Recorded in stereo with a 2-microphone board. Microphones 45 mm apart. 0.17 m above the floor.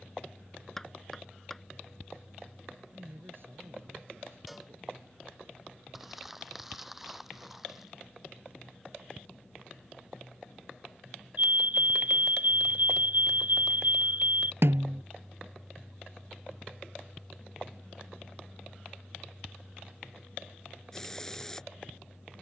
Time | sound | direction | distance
0.8 | knocking | 10° left (ahead or behind) | ?
2.9 | a man speaking | 60° right (ahead or behind) | ?
4.5 | a cowbell | centre (ahead or behind) | ?
5.9 | crumpling | 5° right (ahead or behind) | ?
11.4 | a fire alarm | 45° right (ahead or behind) | ?
14.6 | a snare drum | 70° right (ahead or behind) | ?
20.9 | a hiss | 10° left (ahead or behind) | ?